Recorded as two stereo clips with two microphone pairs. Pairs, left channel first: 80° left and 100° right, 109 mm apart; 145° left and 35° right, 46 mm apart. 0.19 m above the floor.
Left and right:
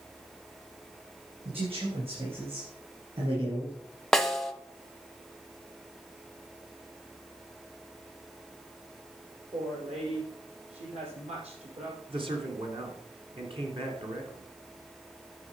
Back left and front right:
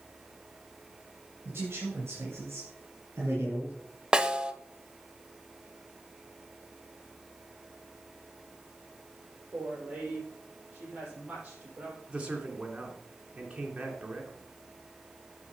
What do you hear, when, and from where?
1.4 s a man speaking: 80° right, 4.5 m; by 3.8 s 65° right, 4.5 m
4.1 s a snare drum: 10° right, 0.9 m
9.5 s a woman speaking: 90° right, 6 m
12.1 s a man speaking: 100° right, 2.5 m